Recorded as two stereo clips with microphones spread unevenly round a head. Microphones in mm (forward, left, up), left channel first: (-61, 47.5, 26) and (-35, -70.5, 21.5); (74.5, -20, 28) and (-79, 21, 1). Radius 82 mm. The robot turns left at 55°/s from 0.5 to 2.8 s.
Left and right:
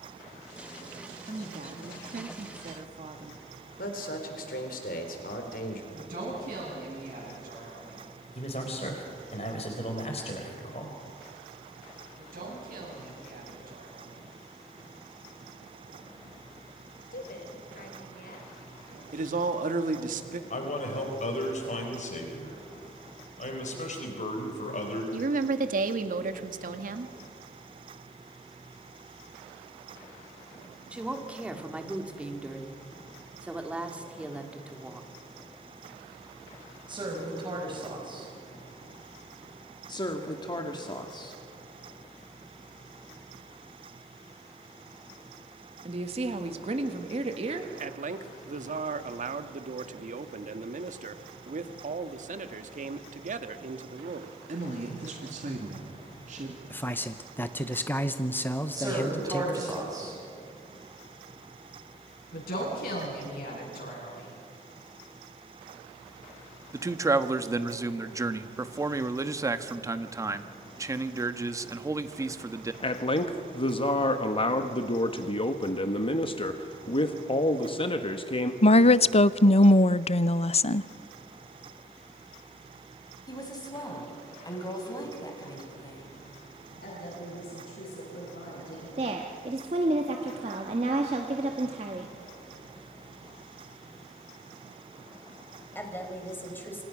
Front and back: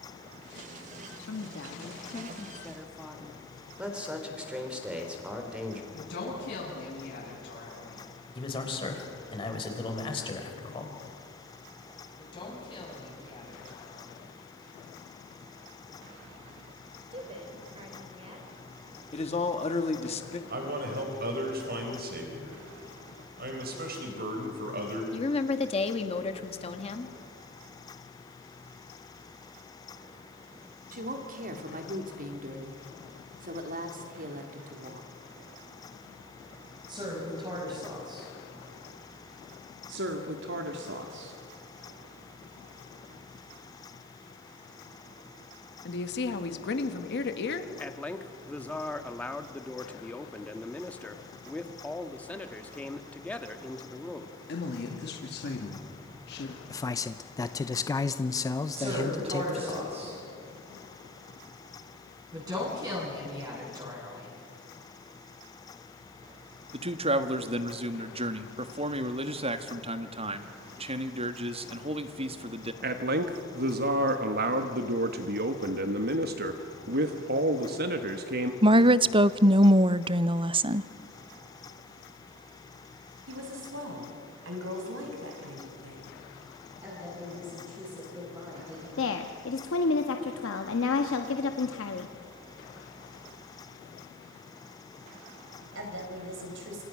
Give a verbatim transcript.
Undoubtedly, said her father. But such extreme states are dangerous. Don't kill him, the Avatar. He was our servant, and I was his little master after all. Don't kill him, the Avatar. Stupid, yet. It is all utterly despicable. I want to help others find the Savior. I am especially burdened for others. You remember the day we motored from Stoneham? She won't care for my boots being dirty, so at last he elected to walk. Serve with tartar sauce. Serve with tartar sauce. And do you see how he's grinning from ear to ear? At length, the Tsar allowed the door to be opened, and the minister, with all the senators, came together into the room. Emily, at this recital, should suffice it that to disguise themselves, they had to take the sauce. But don't kill him in the Avatar. The two travelers then resumed their journey, performing religious acts from time to time, chanting dirges and holding feasts for the dead. At length, the Tsar allowed the door to be opened, and the minister, with all the senators, came. Margaret spoke no more during the lesson. He was a swell, and girls like that kind of thing. There, it is twenty minutes after twelve, and now I shall give it up entirely. Evidently, this intrusive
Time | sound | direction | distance
1.3 | a woman speaking | 25° right | 1.7 m
3.8 | a man speaking | 80° left | 3.5 m
5.9 | a woman speaking | 40° right | 9.5 m
8.3 | a man speaking | 45° left | 4 m
12.2 | a woman speaking | 80° right | 8 m
17.1 | a woman speaking | 105° left | 4.5 m
19.1 | a man speaking | 75° right | 2 m
20.5 | a man speaking | 130° left | 4 m
25.1 | a woman speaking | 75° right | 1.7 m
30.9 | a woman speaking | 160° right | 2.5 m
36.9 | a woman speaking | 130° right | 5.5 m
39.9 | a woman speaking | 160° left | 1.8 m
45.9 | a woman speaking | 35° right | 1.8 m
47.8 | a man speaking | 100° right | 1.4 m
54.5 | a man speaking | 45° right | 2 m
56.7 | a man speaking | 45° left | 0.7 m
58.7 | a woman speaking | 140° right | 8 m
62.3 | a woman speaking | 95° left | 9.5 m
66.7 | a man speaking | 145° right | 1.4 m
72.8 | a man speaking | 150° left | 1.3 m
78.6 | a woman speaking | 125° left | 0.6 m
83.3 | a woman speaking | 160° left | 5.5 m
86.8 | a woman speaking | 95° left | 9 m
89.0 | a woman speaking | 25° right | 1.3 m
95.8 | a woman speaking | 175° left | 5 m